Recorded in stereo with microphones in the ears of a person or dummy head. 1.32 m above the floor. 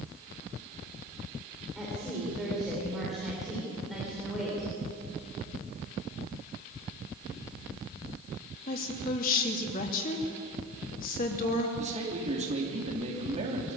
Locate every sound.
1.8 s a woman speaking: 5° right (ahead or behind), 4 m
8.7 s a woman speaking: 50° left (ahead or behind), 3 m
11.8 s a man speaking: 40° right (ahead or behind), 3 m